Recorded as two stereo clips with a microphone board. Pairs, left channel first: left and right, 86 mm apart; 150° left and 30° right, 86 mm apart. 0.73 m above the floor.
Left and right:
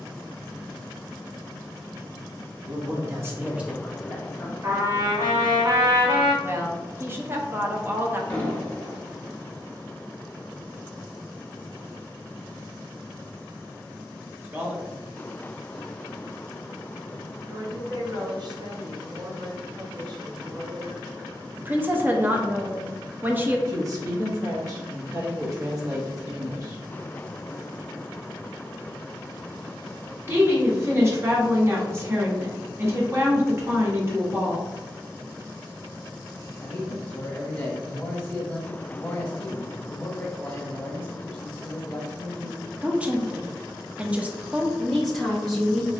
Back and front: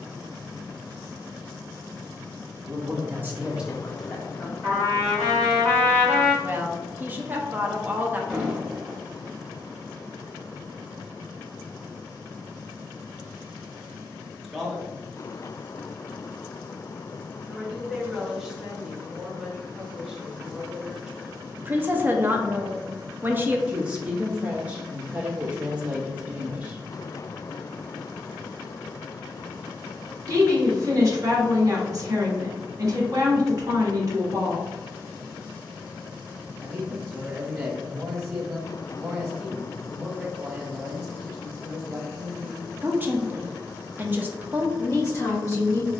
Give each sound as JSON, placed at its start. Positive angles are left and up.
{"t": 2.6, "sound": "a man speaking", "azimuth_deg": -65, "distance_m": 1.1}
{"t": 4.6, "sound": "a trumpet", "azimuth_deg": -90, "distance_m": 1.6}
{"t": 6.4, "sound": "a woman speaking", "azimuth_deg": -70, "distance_m": 0.5}
{"t": 8.3, "sound": "an explosion", "azimuth_deg": 40, "distance_m": 1.0}
{"t": 14.4, "sound": "a man speaking", "azimuth_deg": -120, "distance_m": 0.8}
{"t": 17.4, "sound": "a woman speaking", "azimuth_deg": -110, "distance_m": 0.9}
{"t": 21.6, "sound": "a woman speaking", "azimuth_deg": -55, "distance_m": 0.5}
{"t": 23.7, "sound": "a woman speaking", "azimuth_deg": -90, "distance_m": 1.1}
{"t": 30.3, "sound": "a woman speaking", "azimuth_deg": -45, "distance_m": 1.1}
{"t": 36.6, "sound": "a man speaking", "azimuth_deg": 35, "distance_m": 1.1}
{"t": 42.8, "sound": "a woman speaking", "azimuth_deg": -40, "distance_m": 0.6}
{"t": 44.8, "sound": "a woman speaking", "azimuth_deg": 180, "distance_m": 1.1}